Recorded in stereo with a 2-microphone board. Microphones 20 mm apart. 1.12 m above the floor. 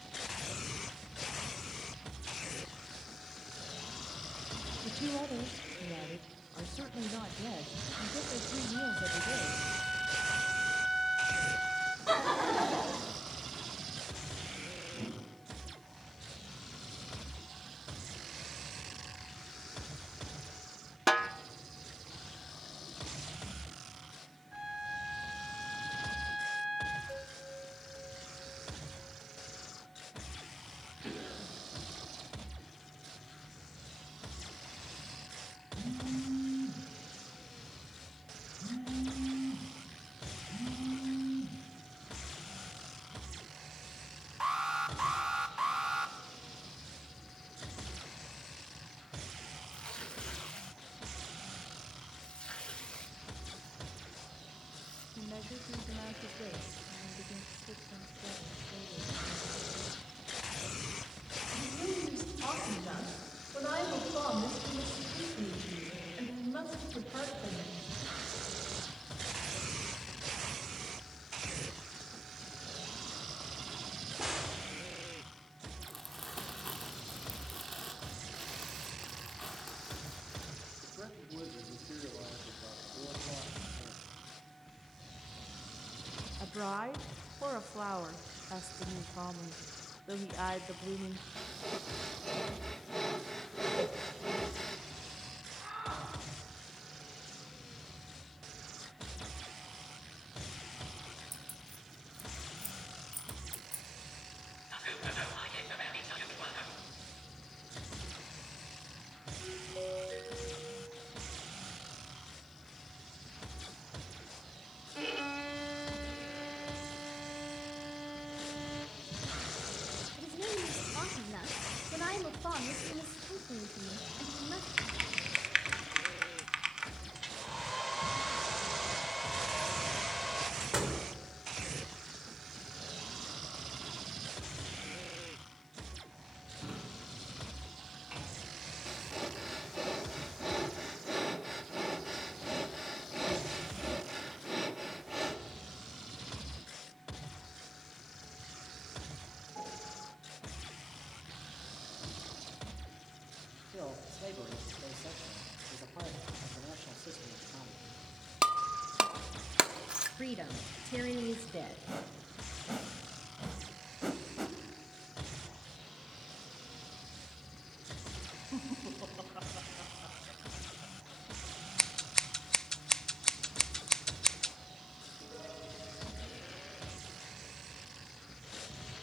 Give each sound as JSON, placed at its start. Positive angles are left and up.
{"t": 4.8, "sound": "a woman speaking", "side_deg": -5, "distance_m": 1.6}
{"t": 8.7, "sound": "a flute", "side_deg": -15, "distance_m": 0.8}
{"t": 12.1, "sound": "laughter", "side_deg": 10, "distance_m": 0.8}
{"t": 14.9, "sound": "a whoosh", "side_deg": -50, "distance_m": 7.0}
{"t": 21.1, "sound": "a snare drum", "side_deg": 5, "distance_m": 0.9}
{"t": 24.5, "sound": "a flute", "side_deg": -75, "distance_m": 7.0}
{"t": 27.1, "sound": "a bell", "side_deg": -30, "distance_m": 1.9}
{"t": 31.0, "sound": "a cough", "side_deg": -10, "distance_m": 8.5}
{"t": 35.7, "sound": "a phone buzzing", "side_deg": -15, "distance_m": 8.5}
{"t": 44.4, "sound": "an alarm", "side_deg": -35, "distance_m": 1.7}
{"t": 49.7, "sound": "tearing paper", "side_deg": 60, "distance_m": 1.5}
{"t": 55.1, "sound": "a woman speaking", "side_deg": -55, "distance_m": 1.7}
{"t": 61.5, "sound": "a woman speaking", "side_deg": 60, "distance_m": 7.0}
{"t": 74.2, "sound": "a crack", "side_deg": -20, "distance_m": 3.5}
{"t": 75.8, "sound": "crumpling", "side_deg": 10, "distance_m": 2.5}
{"t": 80.8, "sound": "a man speaking", "side_deg": -65, "distance_m": 2.5}
{"t": 86.4, "sound": "a woman speaking", "side_deg": -20, "distance_m": 1.0}
{"t": 91.3, "sound": "breathing", "side_deg": 20, "distance_m": 1.5}
{"t": 93.8, "sound": "a cowbell", "side_deg": -75, "distance_m": 1.7}
{"t": 95.6, "sound": "a shout", "side_deg": -65, "distance_m": 8.5}
{"t": 101.3, "sound": "keys jangling", "side_deg": -5, "distance_m": 3.5}
{"t": 104.7, "sound": "whispering", "side_deg": 55, "distance_m": 5.5}
{"t": 109.4, "sound": "a doorbell", "side_deg": -15, "distance_m": 3.0}
{"t": 115.0, "sound": "a violin", "side_deg": -5, "distance_m": 0.8}
{"t": 120.2, "sound": "a woman speaking", "side_deg": 45, "distance_m": 1.5}
{"t": 124.8, "sound": "typing on a keyboard", "side_deg": -40, "distance_m": 1.5}
{"t": 127.1, "sound": "a hair dryer", "side_deg": 0, "distance_m": 1.5}
{"t": 130.6, "sound": "a door slam", "side_deg": -25, "distance_m": 3.5}
{"t": 136.6, "sound": "a drawer", "side_deg": -45, "distance_m": 3.5}
{"t": 138.8, "sound": "breathing", "side_deg": -10, "distance_m": 1.6}
{"t": 149.5, "sound": "a piano", "side_deg": 50, "distance_m": 8.0}
{"t": 153.7, "sound": "a man speaking", "side_deg": -30, "distance_m": 3.0}
{"t": 158.4, "sound": "breaking glass", "side_deg": -55, "distance_m": 1.1}
{"t": 160.2, "sound": "a woman speaking", "side_deg": 45, "distance_m": 1.7}
{"t": 161.9, "sound": "a whoosh", "side_deg": 0, "distance_m": 1.4}
{"t": 168.5, "sound": "laughter", "side_deg": -65, "distance_m": 1.6}
{"t": 171.8, "sound": "scissors", "side_deg": 30, "distance_m": 0.5}
{"t": 175.2, "sound": "a piano", "side_deg": 20, "distance_m": 10.0}